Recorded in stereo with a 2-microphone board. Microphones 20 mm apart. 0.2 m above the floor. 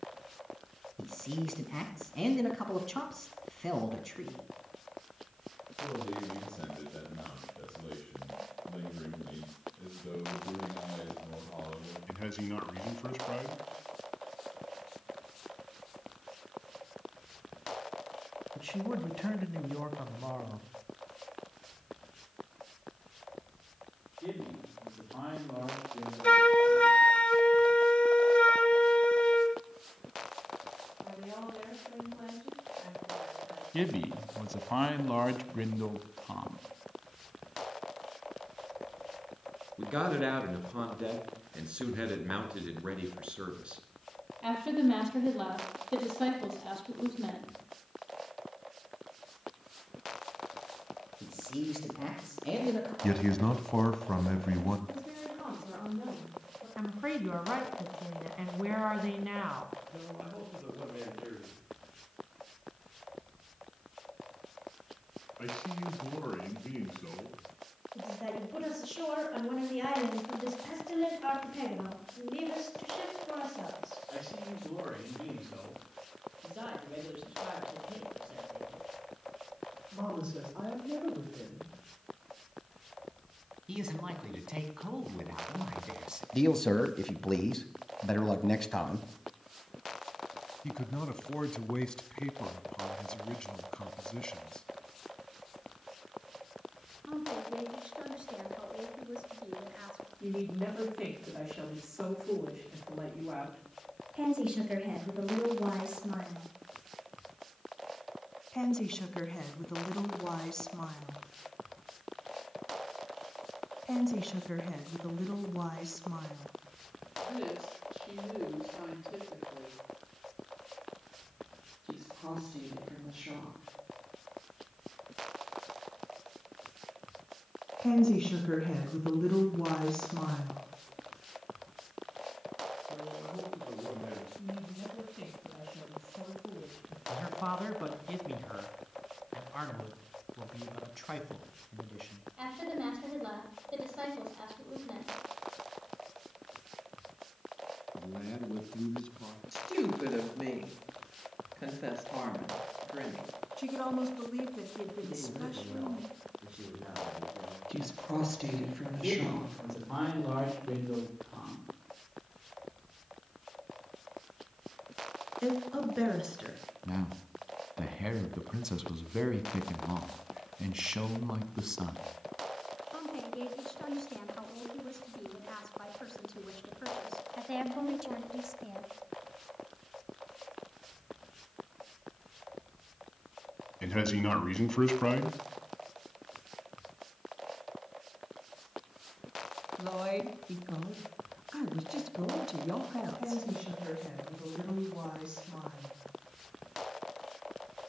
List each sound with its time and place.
1.0 s a man speaking: centre (ahead or behind), 1.5 m
5.7 s a man speaking: 50° left (ahead or behind), 4 m
12.1 s a man speaking: 20° left (ahead or behind), 1.4 m
18.6 s a man speaking: 15° right (ahead or behind), 1.2 m
24.2 s a man speaking: 25° right (ahead or behind), 9 m
26.2 s a flute: 75° left (ahead or behind), 0.7 m
31.0 s a woman speaking: 55° right (ahead or behind), 7 m
33.7 s a man speaking: centre (ahead or behind), 1.1 m
39.8 s a man speaking: 60° right (ahead or behind), 2.5 m
44.4 s a woman speaking: 25° right (ahead or behind), 5.5 m
51.2 s a man speaking: 15° right (ahead or behind), 6.5 m
53.0 s a man speaking: 25° left (ahead or behind), 1.0 m
54.9 s a woman speaking: 40° right (ahead or behind), 9 m
56.8 s a woman speaking: 30° right (ahead or behind), 1.6 m
59.9 s a man speaking: 75° right (ahead or behind), 5 m
65.4 s a man speaking: 45° left (ahead or behind), 1.9 m
68.0 s a woman speaking: centre (ahead or behind), 5.5 m
74.1 s a man speaking: 20° right (ahead or behind), 8 m
76.4 s a man speaking: 60° right (ahead or behind), 6 m
79.9 s a woman speaking: 60° right (ahead or behind), 8.5 m
83.7 s a man speaking: 40° right (ahead or behind), 2.0 m
86.3 s a man speaking: 15° left (ahead or behind), 1.0 m
90.6 s a man speaking: 40° left (ahead or behind), 1.2 m
97.1 s a woman speaking: 60° right (ahead or behind), 3 m
100.2 s a woman speaking: 25° right (ahead or behind), 10 m
104.2 s a woman speaking: 55° right (ahead or behind), 4.5 m
108.5 s a woman speaking: 30° left (ahead or behind), 1.4 m
113.8 s a woman speaking: 5° right (ahead or behind), 1.3 m
117.2 s a woman speaking: 30° right (ahead or behind), 6.5 m
121.8 s a woman speaking: 20° right (ahead or behind), 6 m
127.8 s a woman speaking: 20° left (ahead or behind), 1.9 m
132.9 s a man speaking: 35° right (ahead or behind), 6 m
134.4 s a woman speaking: 5° left (ahead or behind), 4 m
137.1 s a man speaking: centre (ahead or behind), 1.9 m
142.4 s a woman speaking: 70° right (ahead or behind), 7.5 m
147.9 s a man speaking: 50° left (ahead or behind), 1.7 m
149.5 s a woman speaking: 10° right (ahead or behind), 4 m
153.6 s a woman speaking: 5° right (ahead or behind), 2 m
155.0 s a man speaking: 45° right (ahead or behind), 3 m
157.7 s a woman speaking: 15° right (ahead or behind), 4.5 m
159.0 s a man speaking: 20° right (ahead or behind), 8.5 m
165.4 s a woman speaking: 30° right (ahead or behind), 3 m
166.8 s a man speaking: 30° right (ahead or behind), 1.3 m
172.9 s a woman speaking: 20° left (ahead or behind), 2.5 m
177.4 s a woman speaking: 25° right (ahead or behind), 1.2 m
183.8 s a man speaking: 30° left (ahead or behind), 1.2 m
189.8 s a woman speaking: 25° right (ahead or behind), 1.9 m
193.2 s a woman speaking: 55° right (ahead or behind), 10 m